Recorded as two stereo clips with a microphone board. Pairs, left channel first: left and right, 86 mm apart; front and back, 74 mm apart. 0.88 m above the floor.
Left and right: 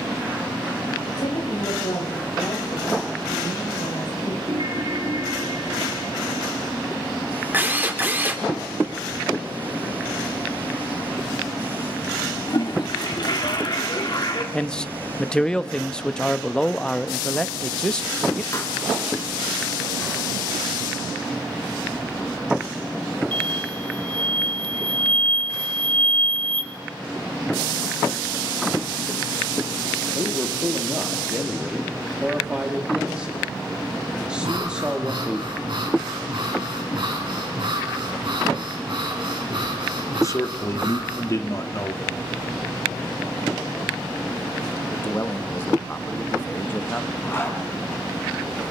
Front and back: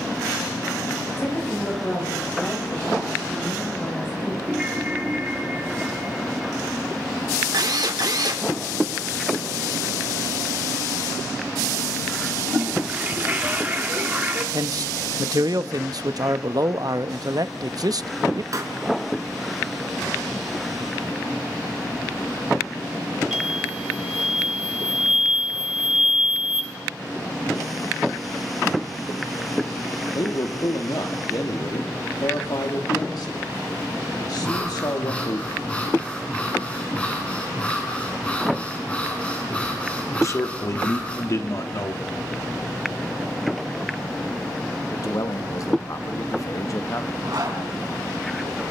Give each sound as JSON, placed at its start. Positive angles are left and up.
{"t": 1.2, "sound": "a woman speaking", "azimuth_deg": 55, "distance_m": 5.5}
{"t": 4.5, "sound": "a ringtone", "azimuth_deg": -105, "distance_m": 4.0}
{"t": 7.5, "sound": "a drill", "azimuth_deg": -160, "distance_m": 3.0}
{"t": 12.5, "sound": "a toilet flushing", "azimuth_deg": 120, "distance_m": 2.5}
{"t": 14.5, "sound": "a man speaking", "azimuth_deg": 170, "distance_m": 0.9}
{"t": 18.5, "sound": "a pop", "azimuth_deg": 140, "distance_m": 3.0}
{"t": 23.3, "sound": "an explosion", "azimuth_deg": -95, "distance_m": 1.4}
{"t": 30.1, "sound": "a man speaking", "azimuth_deg": -15, "distance_m": 2.0}
{"t": 34.4, "sound": "breathing", "azimuth_deg": -70, "distance_m": 7.0}
{"t": 40.2, "sound": "a man speaking", "azimuth_deg": 40, "distance_m": 2.0}
{"t": 44.9, "sound": "a man speaking", "azimuth_deg": 30, "distance_m": 1.5}
{"t": 47.2, "sound": "a zipper", "azimuth_deg": 150, "distance_m": 5.5}